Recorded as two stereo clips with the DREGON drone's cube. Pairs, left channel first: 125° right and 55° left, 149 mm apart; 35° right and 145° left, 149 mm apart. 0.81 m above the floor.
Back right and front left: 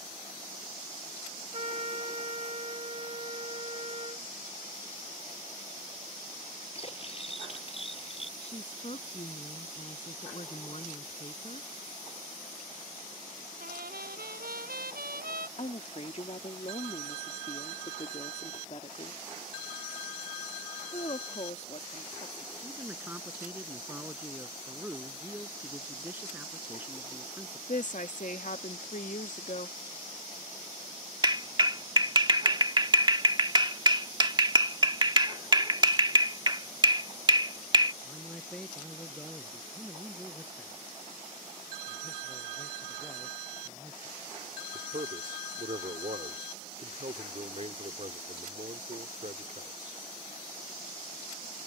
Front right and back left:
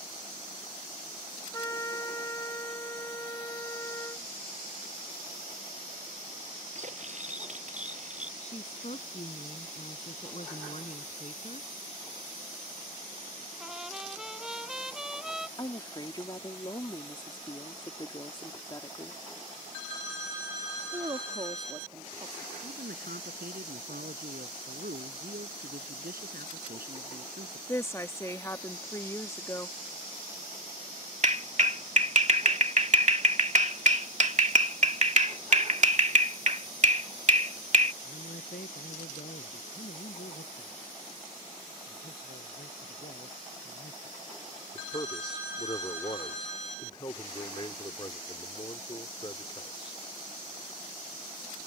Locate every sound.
1.5 s a trumpet: 25° left
6.8 s cutlery clinking: 175° right
8.4 s a woman speaking: 75° right
13.6 s a trumpet: 60° left
15.6 s a woman speaking: 90° right
20.8 s a woman speaking: 160° right
22.6 s a man speaking: 135° left
27.7 s a woman speaking: 105° right
31.2 s a clap: 115° left
38.0 s a man speaking: 40° right
44.7 s a man speaking: 20° left